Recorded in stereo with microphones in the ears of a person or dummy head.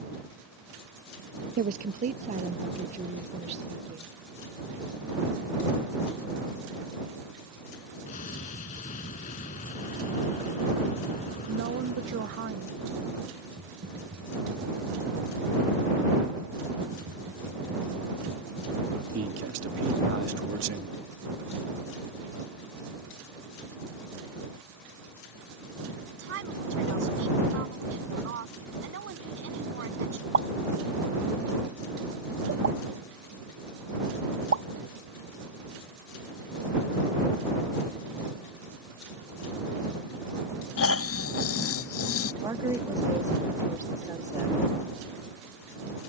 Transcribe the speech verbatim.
There was complete silence after Julia finished speaking. No one but your Highness. He cast appealing eyes towards him. Time has turned out to be the problem is put off, and no one paid any more attention. Marguerite was facing towards the sunset.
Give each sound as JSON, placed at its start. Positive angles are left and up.
{"t": 1.6, "sound": "a woman speaking", "side_deg": -50}
{"t": 8.1, "sound": "an explosion", "side_deg": 45}
{"t": 11.4, "sound": "a woman speaking", "side_deg": -70}
{"t": 13.6, "sound": "typing on a keyboard", "side_deg": -55}
{"t": 19.1, "sound": "a man speaking", "side_deg": -75}
{"t": 26.0, "sound": "a woman speaking", "side_deg": -70}
{"t": 30.3, "sound": "a pop", "side_deg": -65}
{"t": 40.8, "sound": "snoring", "side_deg": 75}
{"t": 42.4, "sound": "a woman speaking", "side_deg": -15}